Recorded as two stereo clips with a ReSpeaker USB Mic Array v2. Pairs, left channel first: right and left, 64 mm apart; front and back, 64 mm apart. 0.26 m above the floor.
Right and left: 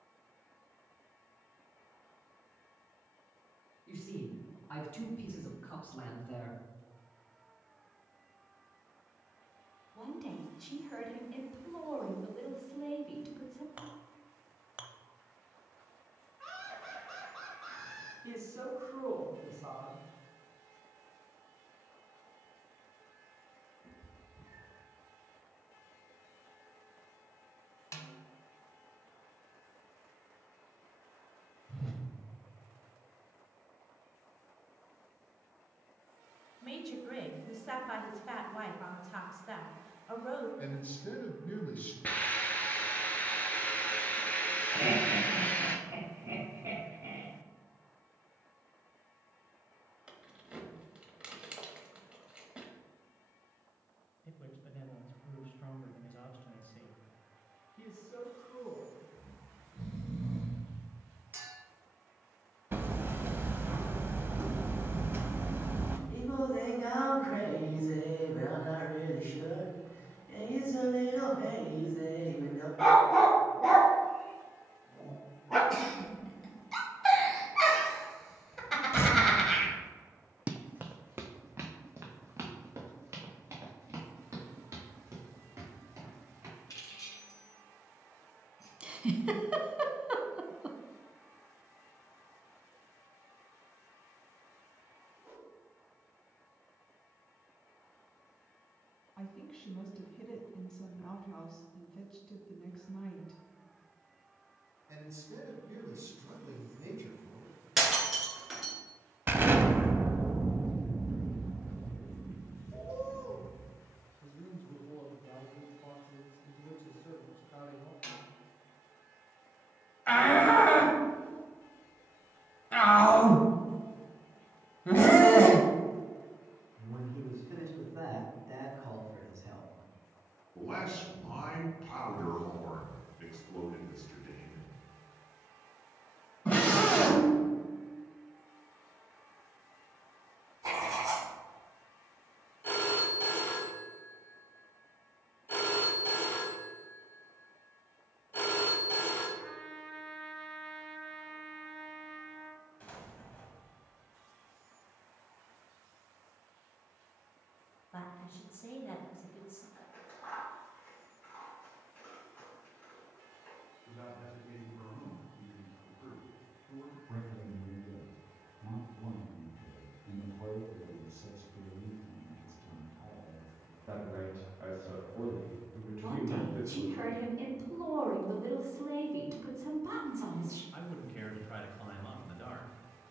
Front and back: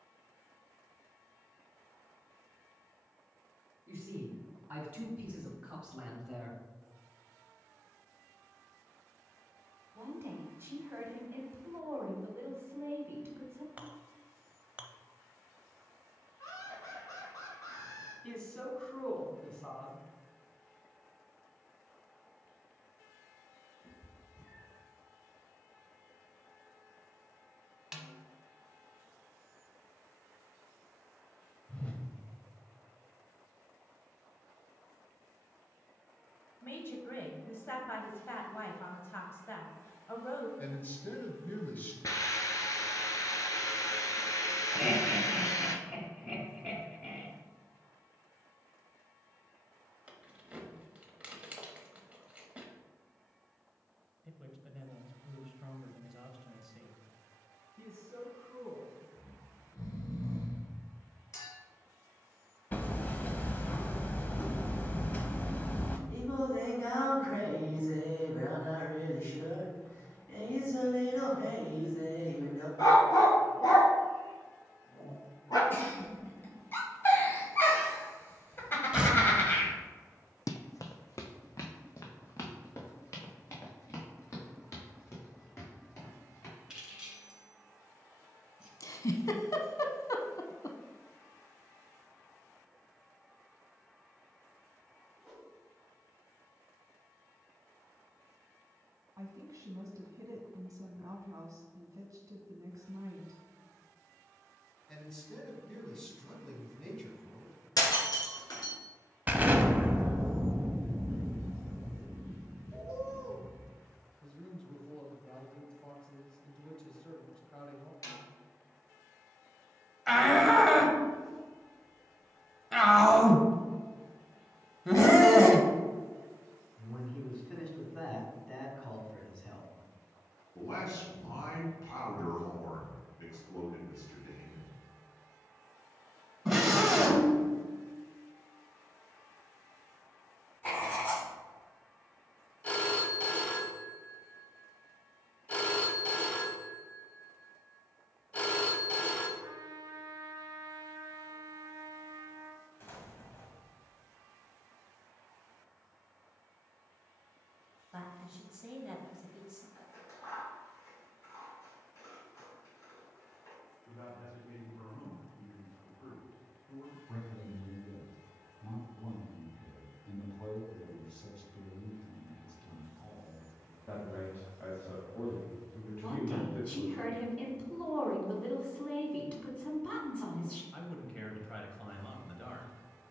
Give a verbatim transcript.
You see, I've two pieces of Cup's land there. One day she heard him imploring the little slavey to put some... He is so cruel, he sobbed. Major Grig, who sat by his fat wife on the top step, arose, and instead of merely Pickwick's benevolence proved stronger than his obstinacy. He is so cruel. People think I'm crazy, but I'm not really sure. It's a little hazy, even though... I think she must have hid it in some outhouse and fetched it the next night. And instead of merely struggling with nature folk... His rooms were full of velvet boxes into which his servant was crowding all... And when he was finished with that, Dad called for his help. Bless my powder horn, exploded Mister Dane. But I should say that was a good sign. Without hesitating for a moment, he released the crew. Short, sprinkling green light. Not one of them cared, and the pilot ordered such delay time just to impale. That night, as supported, the retreating One day, she heard him imploring the little slavey to put some buttons on his sh- I wouldn't care to try to climb up in the dark.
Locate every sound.
3.9 s a man speaking: 135° right, 2.5 m; by 6.6 s 90° right, 1.6 m
9.9 s a woman speaking: 175° right, 1.4 m
13.8 s a clink: 140° left, 0.5 m
16.4 s laughter: 5° right, 2 m
18.2 s a man speaking: 75° left, 1.6 m
23.8 s a cat meowing: 75° left, 2 m
27.9 s a snare drum: 100° right, 0.9 m
31.7 s a whoosh: 15° right, 0.6 m
36.6 s a woman speaking: 5° right, 1.3 m
40.6 s a man speaking: 45° right, 1.2 m
42.0 s a hiss: 25° right, 0.8 m
44.8 s laughter: 75° left, 1.5 m
50.1 s keys jangling: 145° left, 0.9 m
54.2 s a man speaking: 105° right, 0.9 m
57.8 s a man speaking: 155° right, 2.5 m
59.2 s snoring: straight ahead, 1.5 m
61.3 s a clink: 35° left, 2 m
62.7 s hammering: 50° left, 0.6 m
66.1 s singing: 45° right, 3 m
72.8 s a dog barking: 5° right, 1.8 m
75.7 s a giggle: 5° right, 1.5 m
78.9 s tearing paper: 115° right, 0.6 m
80.5 s running footsteps: 20° left, 0.7 m; by 86.5 s 45° left, 4.5 m
86.7 s keys jangling: 100° right, 2 m
88.8 s a giggle: 20° left, 0.6 m
95.2 s a whoosh: 85° left, 1.5 m
99.2 s a woman speaking: 165° right, 1.7 m
104.9 s a man speaking: 80° left, 1.9 m
107.8 s breaking glass: 5° left, 1.9 m
109.3 s an explosion: 130° left, 0.7 m
112.7 s a bird: 25° left, 1.9 m
114.2 s a man speaking: 70° right, 1.3 m
118.0 s a snare drum: 20° right, 2.5 m
120.1 s a shout: 90° right, 1.0 m
124.9 s a squeak: 35° right, 2.5 m
126.8 s a man speaking: 70° left, 1.8 m
130.6 s a man speaking: 10° right, 2.5 m
136.4 s a scream: 105° right, 1.3 m
140.6 s writing: 60° left, 2.5 m
142.6 s a phone ringing: 55° right, 0.9 m
149.4 s a trumpet: 175° right, 0.6 m
152.8 s an explosion: 35° right, 1.2 m
157.9 s a woman speaking: 110° right, 1.6 m
159.8 s scissors: 30° right, 3 m
163.9 s a man speaking: 10° left, 3 m
167.1 s a man speaking: 65° left, 2 m
173.9 s a man speaking: 45° left, 1.4 m
176.0 s a woman speaking: 65° left, 1.8 m
180.7 s a man speaking: 50° right, 1.3 m